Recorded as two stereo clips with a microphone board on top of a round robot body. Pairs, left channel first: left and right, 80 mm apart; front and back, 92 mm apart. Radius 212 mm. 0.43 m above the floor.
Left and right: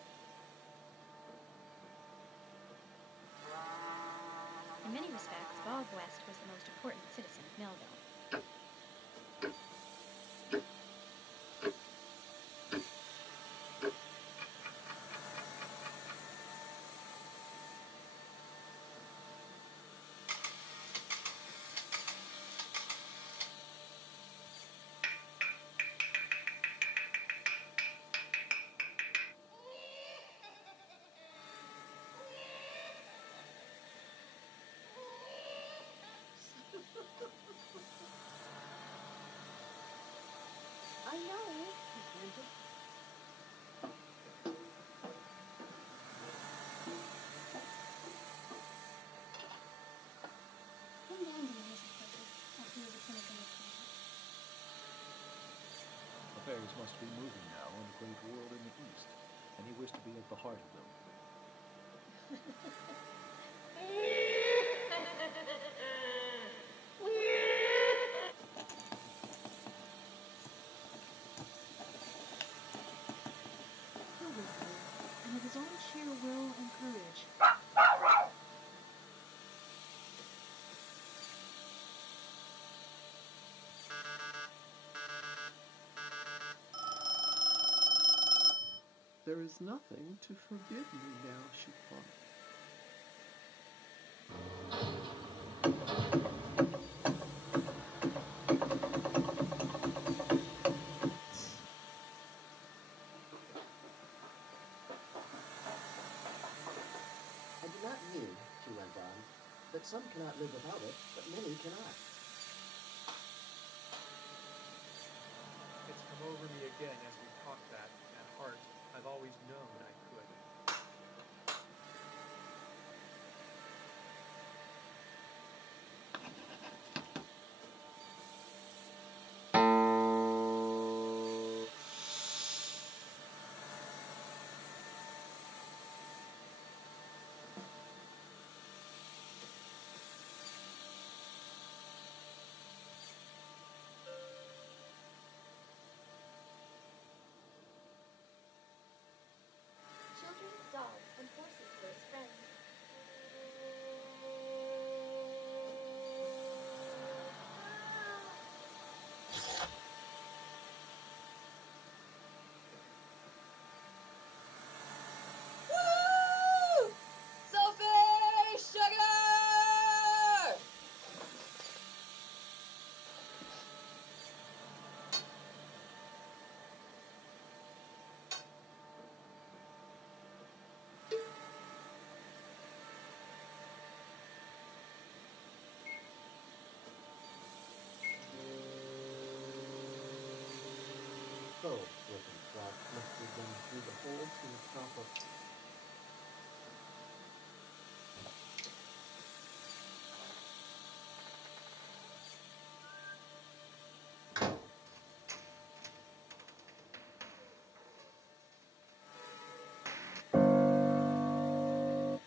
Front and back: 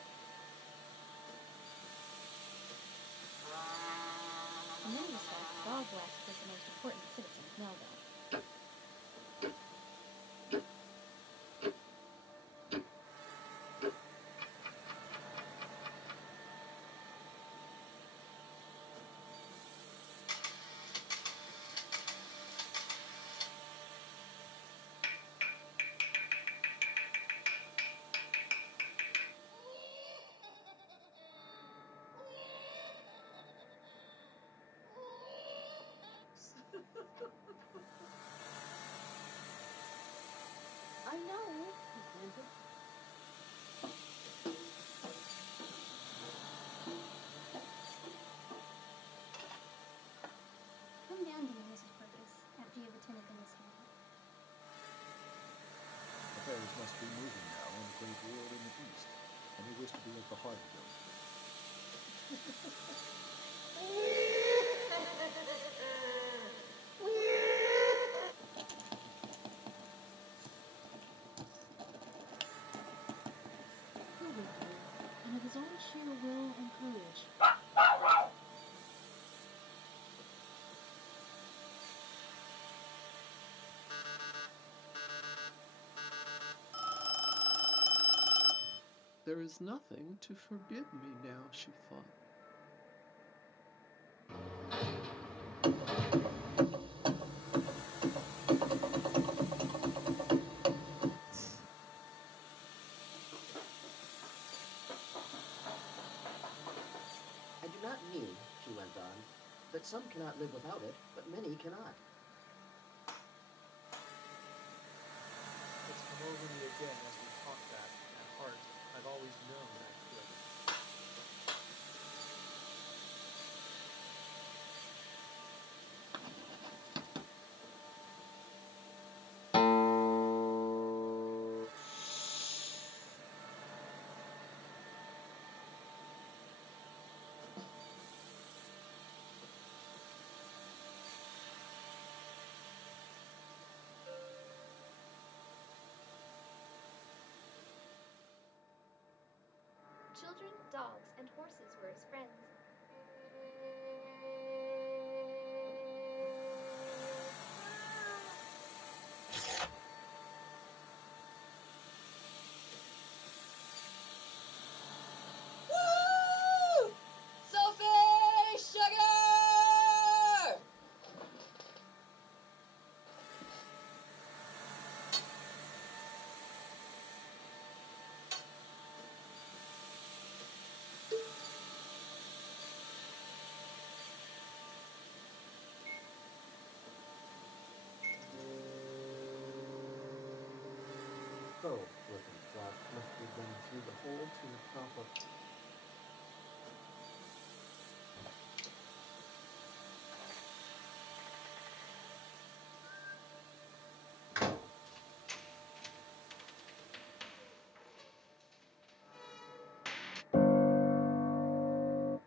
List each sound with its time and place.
3.4 s a trumpet: 100° right, 3 m
4.8 s a woman speaking: 175° left, 0.9 m
8.3 s ticking: 175° right, 1.3 m
14.4 s ticking: 150° right, 1.8 m
20.3 s a camera shutter: 30° right, 2.5 m
25.0 s a clap: 10° right, 1.5 m
29.5 s laughter: 175° right, 1.4 m
36.4 s a giggle: 60° right, 1.7 m
41.0 s a woman speaking: 135° right, 1.7 m
43.8 s footsteps: straight ahead, 1.3 m; by 48.7 s 130° right, 1.6 m
49.3 s dishes clattering: 90° right, 2.5 m
51.1 s a woman speaking: 50° left, 1.2 m
56.4 s a man speaking: 30° right, 0.8 m
59.9 s tapping: 55° left, 1.4 m
62.1 s a giggle: 45° right, 1.9 m
63.8 s laughter: 150° left, 0.8 m
68.4 s writing: 150° left, 0.6 m
74.2 s a woman speaking: 175° right, 1.4 m
77.4 s a dog barking: 30° right, 0.8 m
83.9 s an alarm clock: 10° right, 1.5 m
86.7 s a phone ringing: 110° right, 0.8 m
89.3 s a woman speaking: 90° right, 0.9 m
94.3 s hammering: 85° right, 1.6 m
95.6 s keys jangling: 160° right, 1.2 m
101.3 s breathing: 125° left, 0.6 m
103.1 s running footsteps: 110° right, 2.5 m; by 107.4 s 30° right, 2 m
107.6 s a man speaking: 90° right, 2.5 m
113.1 s a gunshot: 60° right, 1.1 m
115.9 s a man speaking: 150° right, 1.5 m
120.7 s a gunshot: 35° right, 2 m
126.1 s writing: 165° right, 1.6 m
129.5 s a guitar: 20° right, 0.9 m
131.8 s a hiss: 10° right, 0.6 m
137.6 s a snare drum: 150° right, 0.7 m
144.1 s a bell: 165° right, 1.9 m
150.1 s a woman speaking: 95° right, 2.5 m
152.9 s a violin: 110° right, 1.4 m
157.4 s a cat meowing: 45° right, 1.3 m
159.3 s tearing paper: 85° right, 2.5 m
165.7 s a shout: 35° right, 2.5 m
170.7 s a squeak: 5° left, 0.7 m
175.1 s hammering: 125° right, 1.9 m
181.1 s a cowbell: 170° right, 0.9 m
185.8 s a microwave: 160° right, 1.2 m
191.6 s a man speaking: 60° right, 2 m
195.2 s dripping: 40° right, 1.9 m
198.2 s a door slam: 115° right, 2 m
204.9 s a squeak: 85° right, 0.5 m
210.3 s a piano: 15° right, 0.5 m